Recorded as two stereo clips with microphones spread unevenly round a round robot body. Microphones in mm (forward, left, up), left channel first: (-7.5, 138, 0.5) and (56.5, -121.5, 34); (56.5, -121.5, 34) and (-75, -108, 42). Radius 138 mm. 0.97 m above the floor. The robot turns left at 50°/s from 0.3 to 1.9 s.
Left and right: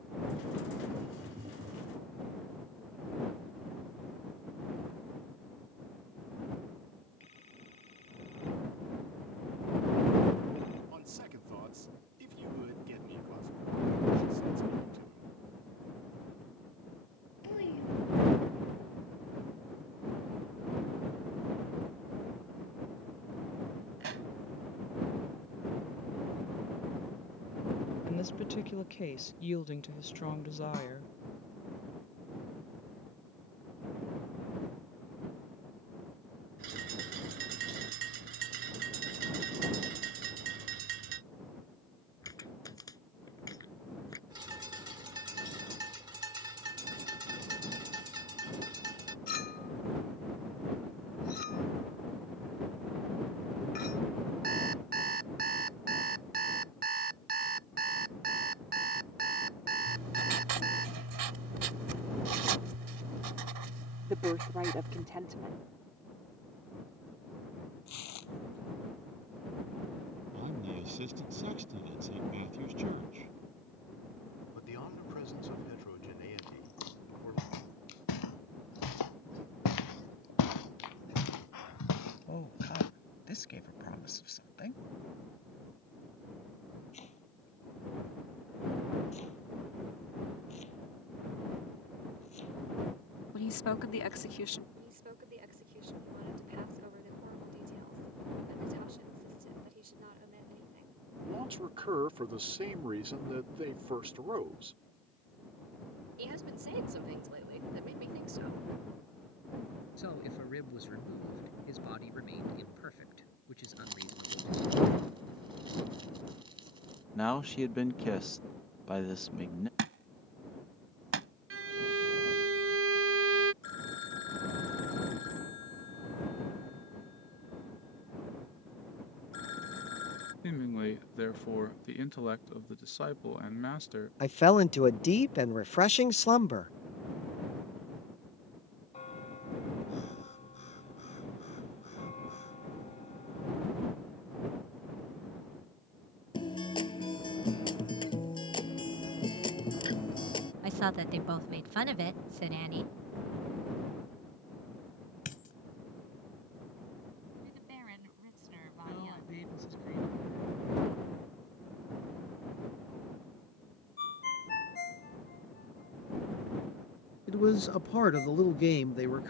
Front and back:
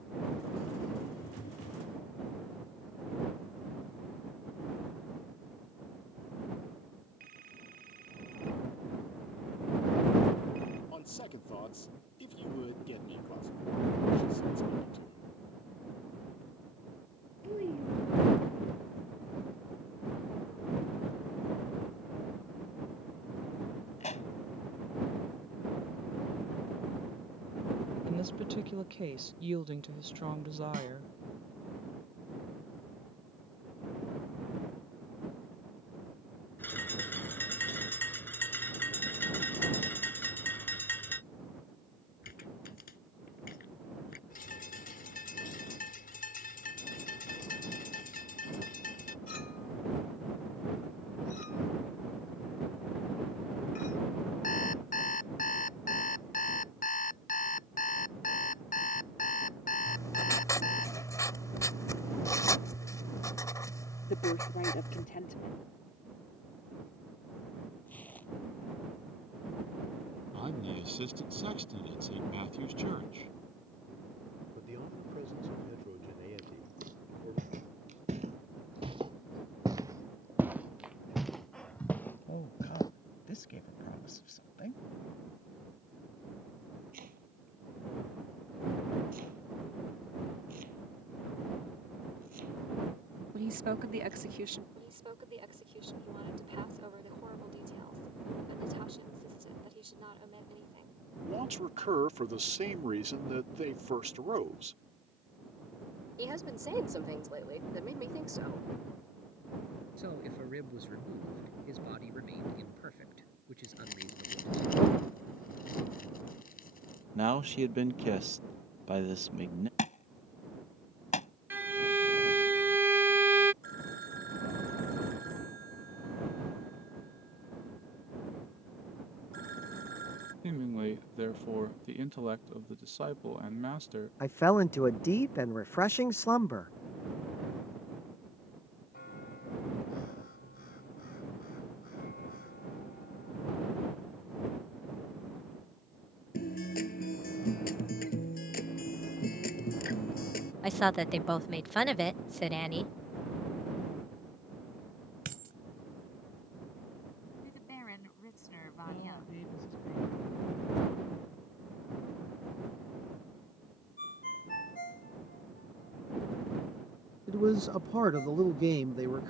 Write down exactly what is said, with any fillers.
On second thoughts, if you would get me across the board, she said something to him. In this particular case, yielding to his strong desire. The birthright of contentment. I'm the assistant sexton at Saint Matthew's Church. But the omnipresence of heterogeneity, or... Oh, wow. This gave a promise of something. When he spoke of the execution, when he spoke of the execution, he wanted to pass over the horrible details, and Natasha insisted that he should not omit anything. Wants recur for the same reason that they first arose. He has been saying some things lately that made me think so. So, if a rib was removed, his body remained imperfect, which is unreasonable. Now she had been kissed by this magnificent. Seemingly, therefore, the intellect of the disciple and master. I fell into a deep and refreshing slumber. I saw that they both made fun of it, said Annie. The Baron Ritzner von Young. It was a part of the little game they were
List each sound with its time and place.
1.2 s tapping: 5° left; by 2.4 s 30° right
7.2 s a phone ringing: 175° left
10.9 s a man speaking: 50° right
17.4 s a child speaking: 110° left
24.0 s a pop: 35° right
28.1 s a woman speaking: 145° left
30.7 s a snare drum: 175° right
36.6 s a bird: 80° right
42.2 s a pop: 25° left
44.3 s a bird: straight ahead
49.3 s a clink: 45° left
54.4 s an alarm clock: 20° right
59.9 s writing: 70° right
64.1 s a woman speaking: 5° left
67.9 s tearing paper: 80° left
70.3 s a man speaking: 140° right
74.5 s a man speaking: 115° left
76.4 s footsteps: 120° left; by 82.9 s 70° left
82.3 s a woman speaking: 45° left
86.9 s chopping: 170° left
93.3 s a woman speaking: 145° left
94.8 s a woman speaking: 140° right
101.2 s a man speaking: 150° right
106.2 s a woman speaking: 120° right
110.0 s a man speaking: 145° left
113.6 s crumpling: 5° right
117.2 s a man speaking: 175° right
119.8 s a thud: 35° right
121.5 s a violin: 115° right
123.6 s a phone ringing: 135° left
130.4 s a man speaking: 135° left
134.2 s a man speaking: 55° left
138.9 s a bell: 35° left
146.3 s a guitar: 30° left
150.6 s a woman speaking: 90° right
155.2 s a dropped coin: 170° left
157.4 s a woman speaking: 75° right
158.8 s a woman speaking: 50° left
164.0 s a ringtone: 45° left
167.3 s a man speaking: 115° left